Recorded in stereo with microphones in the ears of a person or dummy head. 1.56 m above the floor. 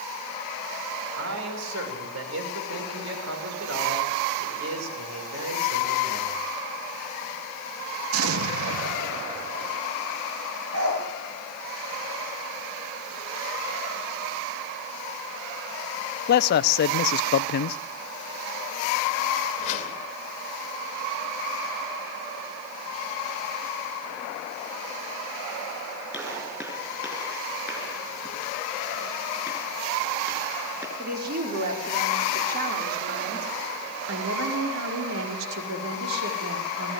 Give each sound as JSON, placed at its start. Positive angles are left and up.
{"t": 1.2, "sound": "a man speaking", "side_deg": -75, "distance_m": 6.0}
{"t": 8.1, "sound": "an explosion", "side_deg": -90, "distance_m": 1.3}
{"t": 10.7, "sound": "a dog barking", "side_deg": -80, "distance_m": 7.0}
{"t": 16.3, "sound": "a man speaking", "side_deg": 50, "distance_m": 0.6}
{"t": 19.6, "sound": "a whoosh", "side_deg": 35, "distance_m": 2.5}
{"t": 26.1, "sound": "a gunshot", "side_deg": -10, "distance_m": 7.0}
{"t": 31.0, "sound": "a woman speaking", "side_deg": -50, "distance_m": 4.5}
{"t": 34.1, "sound": "a woman speaking", "side_deg": -80, "distance_m": 4.5}